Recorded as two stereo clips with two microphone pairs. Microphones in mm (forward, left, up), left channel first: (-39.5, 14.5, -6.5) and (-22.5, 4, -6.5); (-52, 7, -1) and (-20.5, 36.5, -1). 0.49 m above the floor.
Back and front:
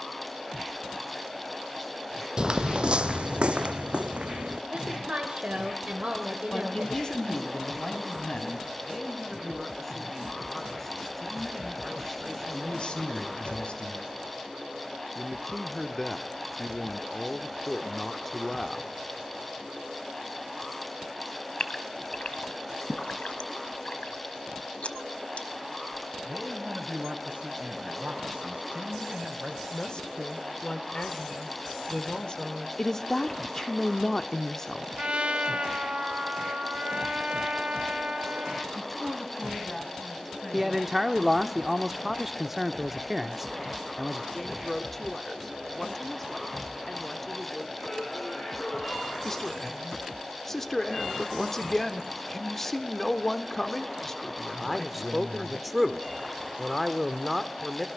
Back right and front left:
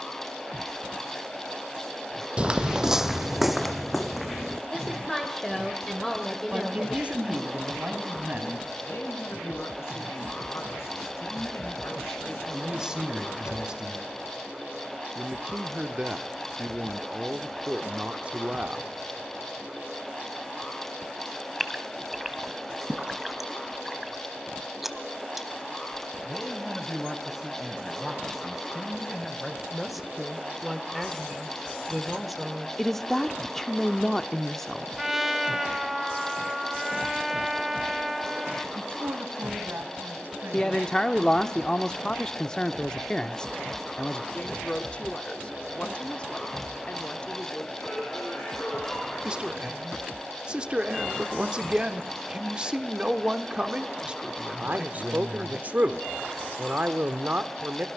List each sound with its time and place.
2.4 s footsteps: 5° right, 0.6 m; by 4.6 s 50° right, 1.5 m
4.7 s a woman speaking: 60° right, 1.7 m
6.5 s a man speaking: 105° left, 3.5 m
8.8 s a man speaking: 130° right, 5.5 m
12.5 s a man speaking: 120° left, 3.5 m
15.2 s a man speaking: 85° left, 0.8 m
21.6 s a gasp: 130° left, 1.3 m
26.2 s a man speaking: 50° right, 2.5 m
29.7 s a woman speaking: 130° left, 1.7 m
32.8 s a woman speaking: 155° left, 0.8 m
35.0 s a trumpet: 40° right, 0.8 m
38.8 s a woman speaking: 70° left, 2.5 m
40.5 s a man speaking: 100° right, 0.7 m
44.3 s a woman speaking: 140° right, 1.3 m
47.8 s singing: 170° left, 7.5 m
49.2 s a man speaking: 90° left, 1.1 m
54.6 s a man speaking: 65° left, 1.1 m